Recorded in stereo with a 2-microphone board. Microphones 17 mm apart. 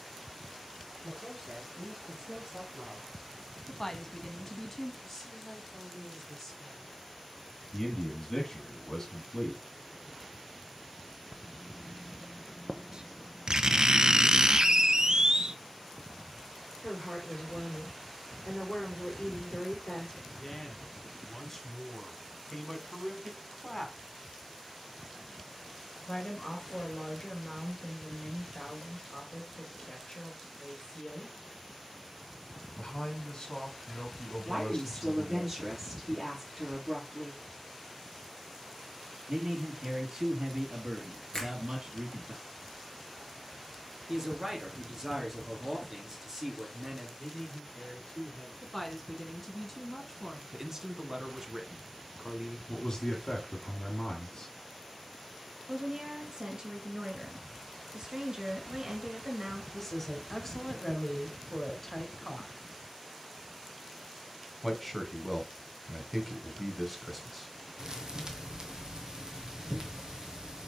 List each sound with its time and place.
1.0 s a man speaking: 55° right (ahead or behind), 3.5 m; by 3.1 s 5° right (ahead or behind), 1.7 m
3.7 s a woman speaking: 20° left (ahead or behind), 1.0 m
5.0 s a woman speaking: 10° left (ahead or behind), 4 m
7.7 s a man speaking: 20° left (ahead or behind), 1.5 m
11.3 s writing: 50° right (ahead or behind), 0.5 m
16.8 s a woman speaking: 50° left (ahead or behind), 3 m
20.3 s a man speaking: 20° left (ahead or behind), 1.4 m
26.1 s a woman speaking: 50° left (ahead or behind), 3 m
32.8 s a man speaking: 50° left (ahead or behind), 2 m
34.5 s a woman speaking: 10° right (ahead or behind), 2.5 m
39.3 s a man speaking: 50° right (ahead or behind), 1.9 m
41.3 s a finger snap: 25° left (ahead or behind), 2.5 m
44.1 s a man speaking: 30° right (ahead or behind), 2.5 m
47.2 s a man speaking: 50° left (ahead or behind), 3 m
48.6 s a woman speaking: centre (ahead or behind), 1.8 m
50.5 s a man speaking: 30° right (ahead or behind), 1.2 m
52.7 s a man speaking: 30° left (ahead or behind), 1.7 m
55.7 s a woman speaking: 50° right (ahead or behind), 2.5 m
59.7 s a woman speaking: 15° left (ahead or behind), 1.4 m
64.6 s a man speaking: centre (ahead or behind), 1.8 m
67.8 s a thud: 60° right (ahead or behind), 1.6 m